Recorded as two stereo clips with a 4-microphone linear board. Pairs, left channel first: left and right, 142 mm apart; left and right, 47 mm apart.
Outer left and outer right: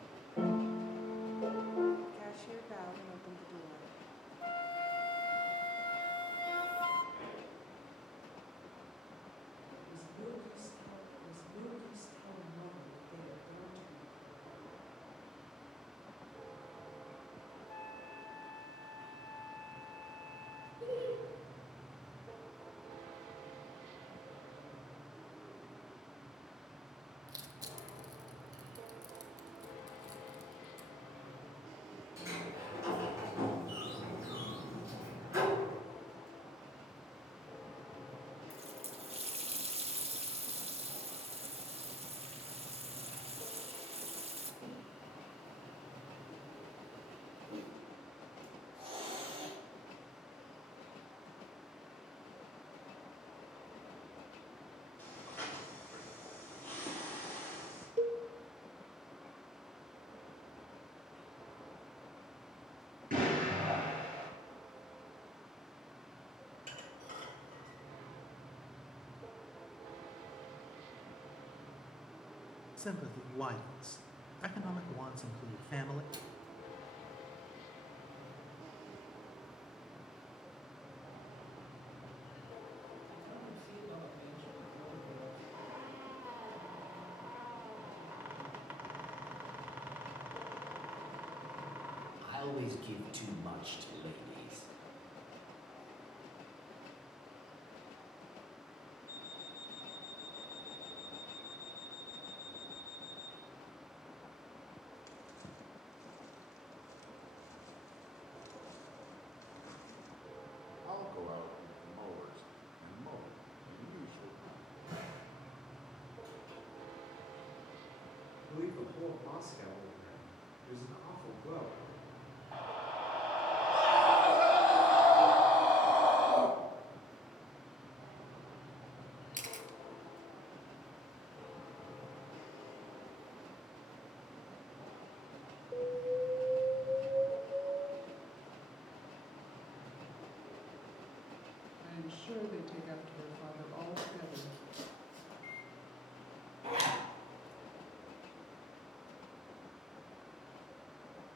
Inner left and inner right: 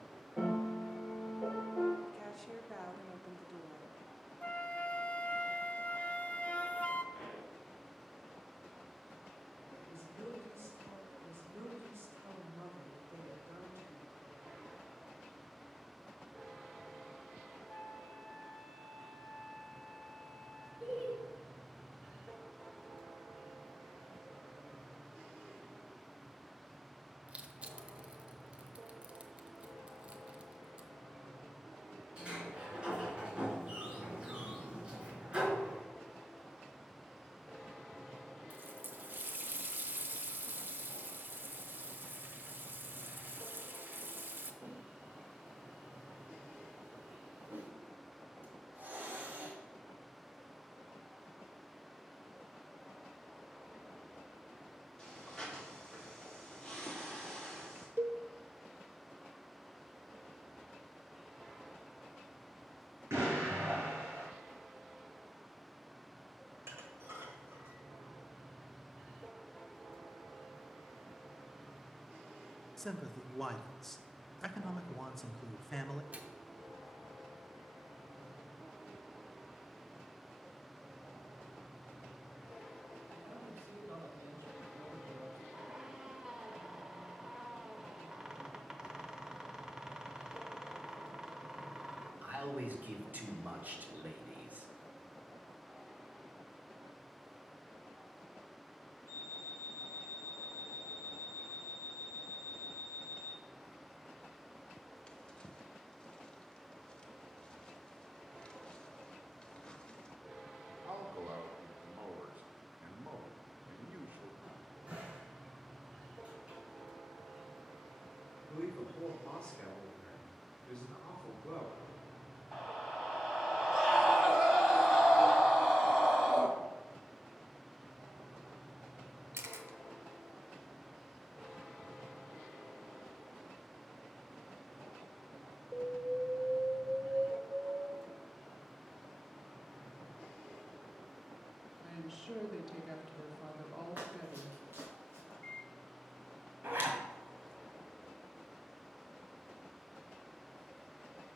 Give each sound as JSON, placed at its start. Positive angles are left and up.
{"t": 0.4, "sound": "a piano", "side_deg": -20, "distance_m": 4.5}
{"t": 2.1, "sound": "a woman speaking", "side_deg": 5, "distance_m": 0.8}
{"t": 4.4, "sound": "a flute", "side_deg": 35, "distance_m": 0.5}
{"t": 7.1, "sound": "a pop", "side_deg": 15, "distance_m": 4.0}
{"t": 9.7, "sound": "a woman speaking", "side_deg": -75, "distance_m": 3.5}
{"t": 11.1, "sound": "a woman speaking", "side_deg": -70, "distance_m": 2.0}
{"t": 17.7, "sound": "a flute", "side_deg": 15, "distance_m": 1.2}
{"t": 20.8, "sound": "laughter", "side_deg": -25, "distance_m": 1.5}
{"t": 27.3, "sound": "crushing", "side_deg": -25, "distance_m": 0.7}
{"t": 32.2, "sound": "a sliding door", "side_deg": -20, "distance_m": 3.0}
{"t": 38.5, "sound": "a running tap", "side_deg": -45, "distance_m": 0.6}
{"t": 44.6, "sound": "a whoosh", "side_deg": -50, "distance_m": 1.8}
{"t": 48.4, "sound": "a hiss", "side_deg": -45, "distance_m": 1.8}
{"t": 55.0, "sound": "breathing", "side_deg": 15, "distance_m": 3.5}
{"t": 58.0, "sound": "a cowbell", "side_deg": -55, "distance_m": 0.5}
{"t": 63.1, "sound": "an explosion", "side_deg": -85, "distance_m": 4.5}
{"t": 66.5, "sound": "dishes clattering", "side_deg": -70, "distance_m": 1.5}
{"t": 72.8, "sound": "a man speaking", "side_deg": 5, "distance_m": 0.7}
{"t": 76.1, "sound": "a microwave", "side_deg": -30, "distance_m": 0.8}
{"t": 83.1, "sound": "a man speaking", "side_deg": -75, "distance_m": 3.0}
{"t": 85.5, "sound": "a squeak", "side_deg": -15, "distance_m": 0.9}
{"t": 92.2, "sound": "a man speaking", "side_deg": -40, "distance_m": 1.5}
{"t": 99.1, "sound": "an alarm clock", "side_deg": -65, "distance_m": 1.5}
{"t": 105.1, "sound": "a drawer", "side_deg": 20, "distance_m": 0.8}
{"t": 110.8, "sound": "a man speaking", "side_deg": -35, "distance_m": 1.1}
{"t": 114.4, "sound": "a cupboard door", "side_deg": -30, "distance_m": 2.5}
{"t": 118.4, "sound": "a man speaking", "side_deg": 25, "distance_m": 2.5}
{"t": 122.5, "sound": "a scream", "side_deg": -5, "distance_m": 3.0}
{"t": 129.3, "sound": "a camera shutter", "side_deg": -65, "distance_m": 0.7}
{"t": 135.7, "sound": "an alarm", "side_deg": 10, "distance_m": 1.2}
{"t": 141.8, "sound": "a woman speaking", "side_deg": -5, "distance_m": 1.1}
{"t": 144.0, "sound": "running footsteps", "side_deg": -40, "distance_m": 3.5}
{"t": 145.3, "sound": "a microwave", "side_deg": 25, "distance_m": 0.8}
{"t": 146.6, "sound": "a zipper", "side_deg": -50, "distance_m": 1.8}